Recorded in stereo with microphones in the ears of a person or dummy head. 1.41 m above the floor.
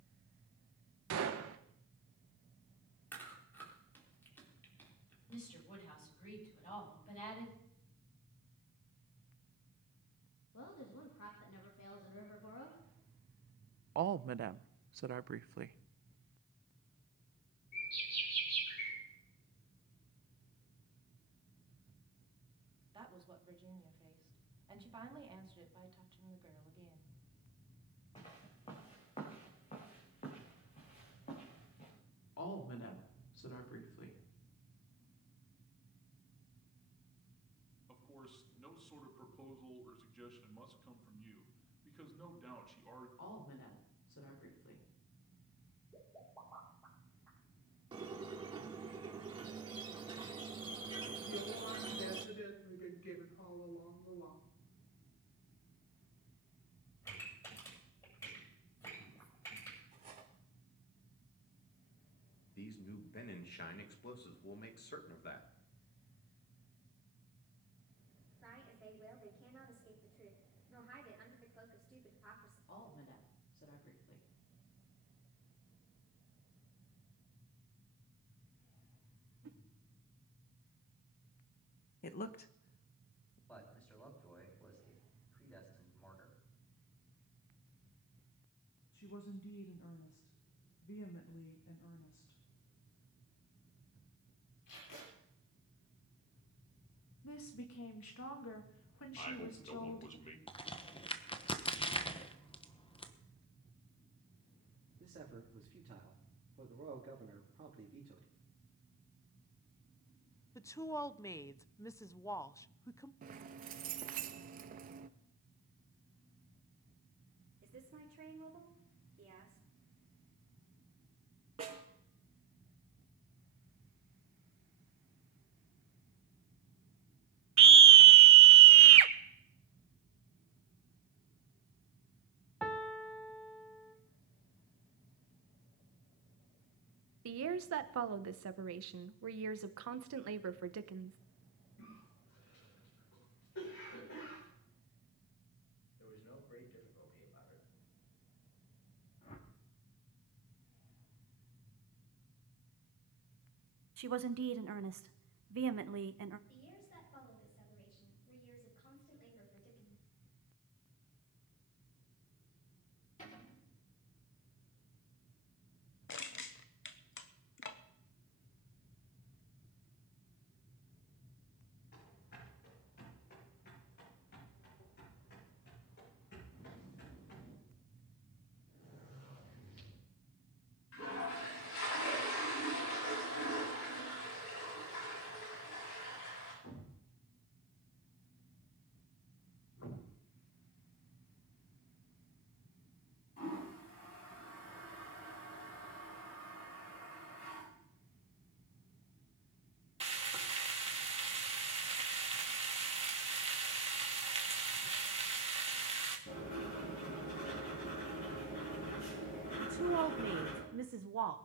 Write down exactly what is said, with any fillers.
Mister Woodhouse agreed to it all, but added, "Well, there's one crop that never fails in Riverboro." "All, madame," said I briefly. That was what Virginia faced, and she finally answered it by touching the girl again. "All, madame," said I briefly. Of course, no sort of proposal or suggestion must come from you, because no doubt she already... "All, madame," said I briefly. Your line accidentally gave a call along the line. These new Benenshine explosives will make certain of that. Try as they will, they cannot escape the truth, nor hide it under the cloak of stupid hypocrisy. "All, madame," said I briefly. It looked... But Mister Lovejoy was a predestined martyr. She was indeed in earnest, vehemently in earnest. This became stronger when she I was told... I hope no one was me. This effort was futile, for the royal governor promptly vetoed it. The two old maids, Missus Walsh, who com- "Is this my train, Wibble?" he asked. The years that followed this separation were years of constant labor for Dickens. There was no great difficulty about it. She was indeed in earnest, vehemently in earnest. The years that followed this separation were years of constant labor for Dickens. Missus Walsh.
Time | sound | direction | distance
1.1 | a gunshot | 85° right | 1.5 m
3.1 | chewing | 10° left (ahead or behind) | 4 m
5.3 | a woman speaking | 35° left (ahead or behind) | 8.5 m
10.5 | a woman speaking | 85° left | 2.5 m
13.9 | a woman speaking | 55° right (ahead or behind) | 0.5 m
17.7 | a bird | 50° left (ahead or behind) | 5 m
22.9 | a woman speaking | 20° right (ahead or behind) | 2.5 m
28.1 | footsteps | 25° left (ahead or behind) | 5 m
32.4 | a woman speaking | 65° left (ahead or behind) | 3 m
37.9 | a man speaking | centre (ahead or behind) | 2.5 m
43.2 | a woman speaking | 85° left | 4 m
45.9 | a pop | 10° left (ahead or behind) | 7 m
47.9 | a squeak | 30° right (ahead or behind) | 1.2 m
51.2 | a woman speaking | 65° left (ahead or behind) | 6.5 m
57.0 | a pop | 10° left (ahead or behind) | 8 m
59.9 | cutlery clinking | 40° right (ahead or behind) | 2.5 m
62.6 | a man speaking | 45° left (ahead or behind) | 1.8 m
68.4 | a woman speaking | centre (ahead or behind) | 3.5 m
72.7 | a woman speaking | 45° left (ahead or behind) | 3.5 m
79.4 | a whoosh | 70° right (ahead or behind) | 4 m
82.0 | a woman speaking | 50° left (ahead or behind) | 0.9 m
83.5 | a man speaking | 5° left (ahead or behind) | 5.5 m
88.9 | a woman speaking | 60° left (ahead or behind) | 1.2 m
94.7 | tape being pulled | 80° left | 7.5 m
97.2 | a woman speaking | 80° left | 2.5 m
99.2 | a man speaking | 30° left (ahead or behind) | 2.5 m
100.5 | a crack | 20° left (ahead or behind) | 1.2 m
105.0 | a man speaking | 35° right (ahead or behind) | 2.5 m
110.5 | a woman speaking | 10° left (ahead or behind) | 0.5 m
113.2 | keys jangling | 45° right (ahead or behind) | 0.8 m
117.6 | a woman speaking | 45° right (ahead or behind) | 4 m
121.6 | a snare drum | 30° right (ahead or behind) | 4.5 m
127.6 | a scream | 35° right (ahead or behind) | 0.6 m
132.6 | a piano | 5° left (ahead or behind) | 0.7 m
137.2 | a woman speaking | 90° right | 1.1 m
141.8 | a cough | 80° left | 6.5 m
146.0 | a man speaking | 70° left (ahead or behind) | 6 m
149.2 | a whoosh | 40° left (ahead or behind) | 1.5 m
154.0 | a woman speaking | 80° right | 1.0 m
156.5 | a woman speaking | 40° left (ahead or behind) | 8.5 m
163.2 | a cupboard door | 30° left (ahead or behind) | 5 m
166.1 | crushing | 55° left (ahead or behind) | 1.0 m
171.9 | running footsteps | 50° left (ahead or behind) | 8 m
176.5 | a zipper | 40° left (ahead or behind) | 8.5 m
180.9 | a toilet flushing | 85° left | 8.5 m
186.6 | a thud | 70° left (ahead or behind) | 5 m
193.4 | a toilet flushing | 40° left (ahead or behind) | 9.5 m
200.0 | frying | 25° right (ahead or behind) | 2.5 m
206.3 | writing | 45° left (ahead or behind) | 7.5 m
209.6 | a woman speaking | 65° right (ahead or behind) | 0.8 m